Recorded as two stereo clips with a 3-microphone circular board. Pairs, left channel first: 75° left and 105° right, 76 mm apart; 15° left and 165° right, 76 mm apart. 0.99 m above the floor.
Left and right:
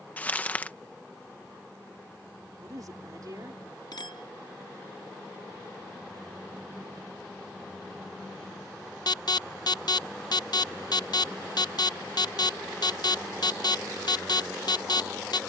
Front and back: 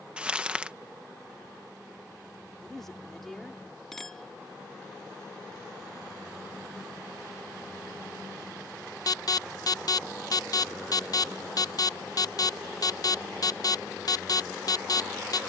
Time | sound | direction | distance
0.2 | crumpling | 130° left | ?
2.6 | a woman speaking | 70° right | ?
3.9 | a clink | 100° left | ?
9.1 | an alarm | 50° left | ?